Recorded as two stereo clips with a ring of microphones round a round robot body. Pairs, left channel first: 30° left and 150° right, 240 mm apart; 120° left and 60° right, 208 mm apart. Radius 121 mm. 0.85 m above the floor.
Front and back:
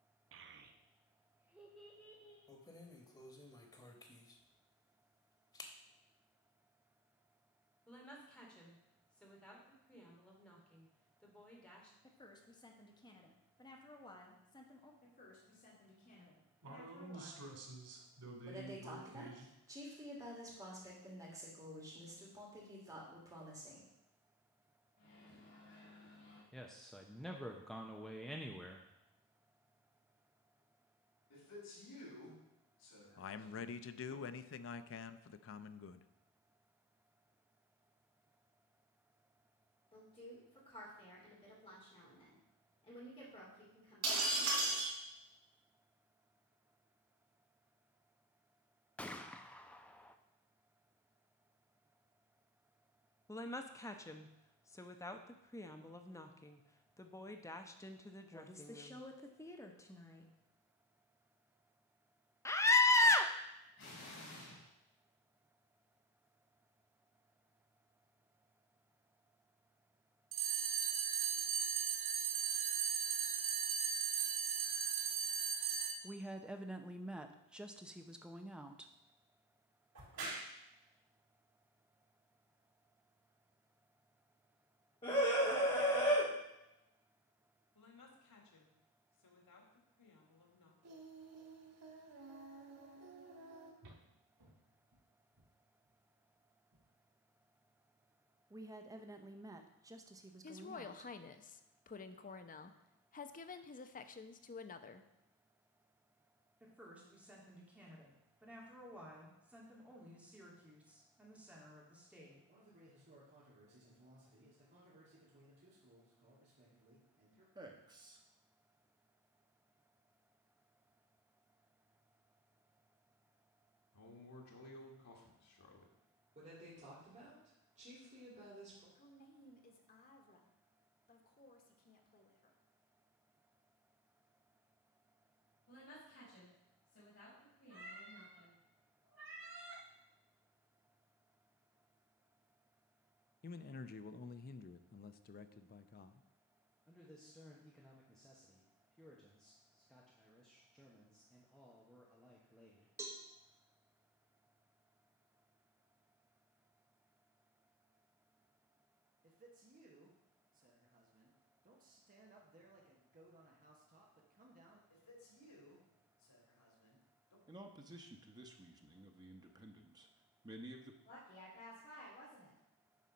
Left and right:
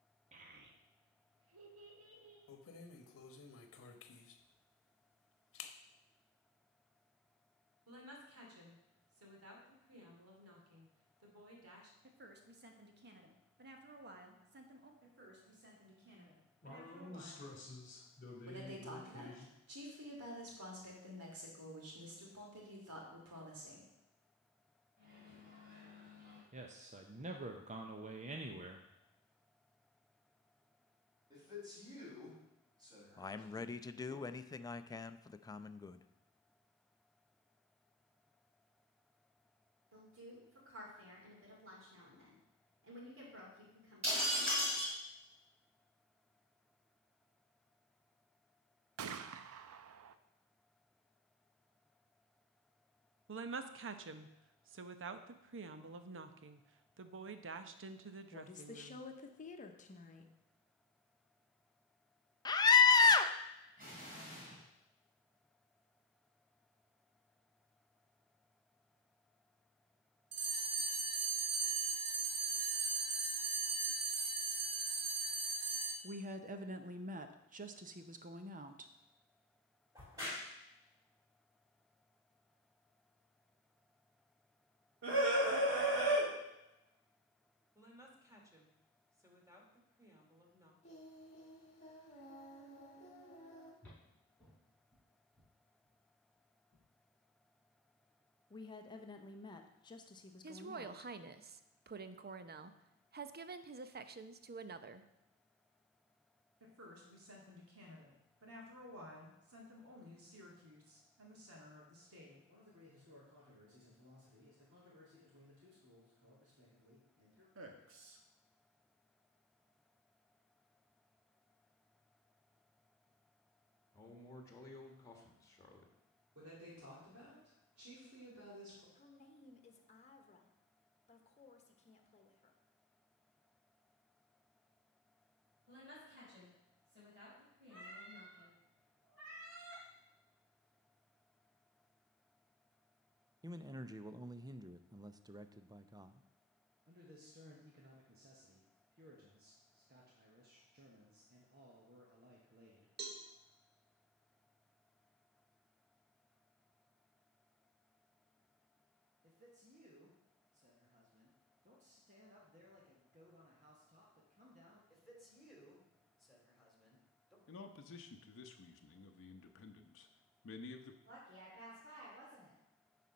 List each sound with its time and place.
0.3 s a child speaking: 120° right, 0.9 m; by 2.4 s 50° right, 1.6 m
2.5 s keys jangling: 105° left, 1.0 m
7.9 s a woman speaking: 55° right, 2.5 m
12.0 s a woman speaking: 40° right, 1.3 m
15.0 s a woman speaking: 30° right, 2 m
16.6 s a man speaking: straight behind, 2.5 m
18.5 s a woman speaking: 75° right, 2.5 m
25.0 s a microwave: 15° right, 4 m
26.5 s a man speaking: 55° right, 0.6 m
31.3 s a man speaking: 10° left, 5 m
33.2 s a man speaking: 50° left, 0.5 m
39.9 s a woman speaking: 40° right, 2.5 m
44.0 s breaking glass: 125° right, 3.5 m
49.0 s a gunshot: 55° right, 0.5 m
53.3 s a woman speaking: 45° right, 0.7 m
58.3 s a woman speaking: 100° left, 0.9 m
62.5 s a scream: 90° left, 0.6 m
63.8 s an explosion: 10° right, 5 m
70.3 s a bell: 110° right, 1.0 m
76.0 s a woman speaking: 65° right, 0.7 m
80.0 s a crack: 135° right, 4 m
85.0 s a scream: 35° right, 2.5 m
87.8 s a woman speaking: 15° left, 2.5 m
90.8 s singing: 175° right, 1.5 m
93.8 s footsteps: 155° right, 3.5 m; by 96.9 s 105° right, 3 m
98.5 s a woman speaking: 155° left, 0.7 m
100.4 s a woman speaking: 25° right, 0.6 m
106.6 s a woman speaking: 65° right, 2.5 m
112.5 s a man speaking: 105° right, 2.5 m
117.5 s a man speaking: 80° right, 1.5 m
123.9 s a man speaking: 45° left, 1.5 m
126.3 s a woman speaking: 90° right, 3 m
128.9 s a woman speaking: 70° left, 1.2 m
135.7 s a woman speaking: 15° right, 4 m
137.7 s a cat meowing: 110° right, 2 m
143.4 s a man speaking: 5° left, 0.5 m
146.9 s a man speaking: 55° right, 1.2 m
153.0 s a cowbell: 75° right, 1.2 m
159.2 s a man speaking: 105° right, 1.3 m
164.9 s a man speaking: 30° left, 3 m
167.5 s a man speaking: 140° left, 0.7 m
171.1 s a woman speaking: 25° right, 2.5 m